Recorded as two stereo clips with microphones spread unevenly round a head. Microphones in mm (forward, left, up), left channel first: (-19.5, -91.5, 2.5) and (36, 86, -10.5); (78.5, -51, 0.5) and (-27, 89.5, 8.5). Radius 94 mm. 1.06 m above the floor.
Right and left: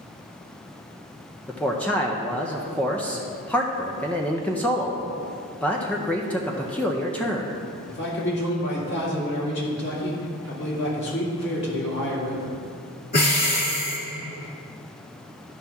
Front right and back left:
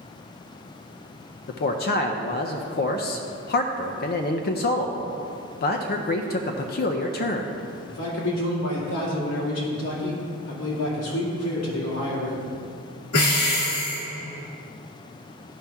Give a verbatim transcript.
The poor child was, of course, heartbroken and inconsolable, but her grief took a peculiar turn. If I could be joined by a thousand when I reach Kentucky, I believe I can sweep clear to the Ohio River.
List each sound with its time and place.
1.5 s a man speaking: 25° right, 0.6 m
7.9 s a man speaking: 70° right, 2.5 m
13.1 s breathing: 65° right, 2 m